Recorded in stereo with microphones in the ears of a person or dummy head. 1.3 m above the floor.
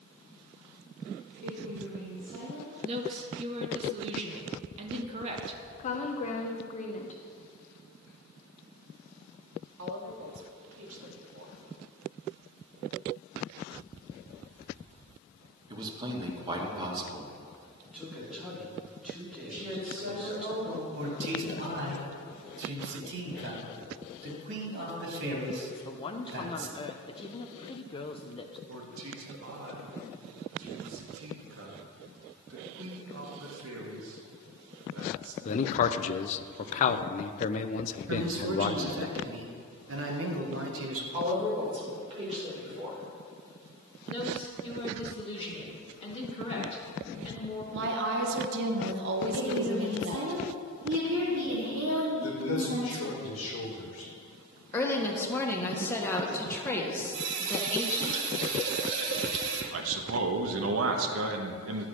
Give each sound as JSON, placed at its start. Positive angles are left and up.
{"t": 1.4, "sound": "a woman speaking", "side_deg": -55, "distance_m": 3.5}
{"t": 2.8, "sound": "a woman speaking", "side_deg": -35, "distance_m": 0.7}
{"t": 5.8, "sound": "a woman speaking", "side_deg": 45, "distance_m": 0.9}
{"t": 9.8, "sound": "a woman speaking", "side_deg": -85, "distance_m": 2.0}
{"t": 15.7, "sound": "a man speaking", "side_deg": -30, "distance_m": 1.4}
{"t": 17.8, "sound": "a man speaking", "side_deg": 0, "distance_m": 2.5}
{"t": 19.5, "sound": "a woman speaking", "side_deg": -40, "distance_m": 3.0}
{"t": 20.9, "sound": "a man speaking", "side_deg": -75, "distance_m": 2.0}
{"t": 25.7, "sound": "a woman speaking", "side_deg": 30, "distance_m": 0.8}
{"t": 28.7, "sound": "a man speaking", "side_deg": -85, "distance_m": 1.6}
{"t": 35.5, "sound": "a man speaking", "side_deg": 35, "distance_m": 0.5}
{"t": 38.1, "sound": "a man speaking", "side_deg": -70, "distance_m": 1.0}
{"t": 41.1, "sound": "a woman speaking", "side_deg": -30, "distance_m": 3.0}
{"t": 44.1, "sound": "a woman speaking", "side_deg": 30, "distance_m": 1.6}
{"t": 47.7, "sound": "a woman speaking", "side_deg": -70, "distance_m": 1.1}
{"t": 49.4, "sound": "a woman speaking", "side_deg": -70, "distance_m": 3.0}
{"t": 52.2, "sound": "a man speaking", "side_deg": 75, "distance_m": 1.8}
{"t": 54.7, "sound": "a woman speaking", "side_deg": 10, "distance_m": 1.3}
{"t": 57.1, "sound": "a running tap", "side_deg": -75, "distance_m": 1.3}
{"t": 59.7, "sound": "a man speaking", "side_deg": -80, "distance_m": 0.9}